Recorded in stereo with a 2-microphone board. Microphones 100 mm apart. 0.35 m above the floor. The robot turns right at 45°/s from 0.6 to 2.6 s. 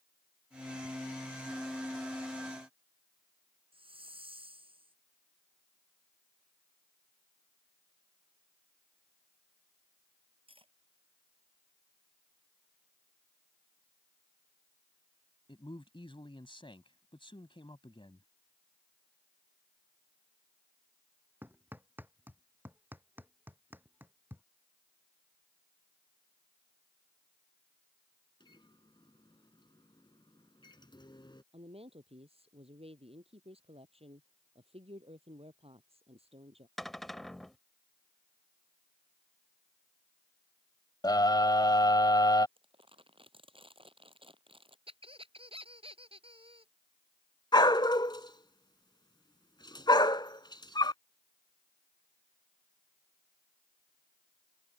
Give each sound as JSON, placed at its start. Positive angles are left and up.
{"t": 3.7, "sound": "a hiss", "side_deg": -65}
{"t": 10.5, "sound": "cutlery clinking", "side_deg": -65}
{"t": 15.5, "sound": "a man speaking", "side_deg": 60}
{"t": 21.4, "sound": "hammering", "side_deg": -20}
{"t": 28.4, "sound": "a microwave", "side_deg": 50}
{"t": 31.5, "sound": "a woman speaking", "side_deg": -80}
{"t": 36.8, "sound": "a cupboard door", "side_deg": 5}
{"t": 41.0, "sound": "a scream", "side_deg": 45}
{"t": 42.6, "sound": "crumpling", "side_deg": -65}
{"t": 44.9, "sound": "a squeak", "side_deg": -70}
{"t": 47.5, "sound": "a dog barking", "side_deg": 50}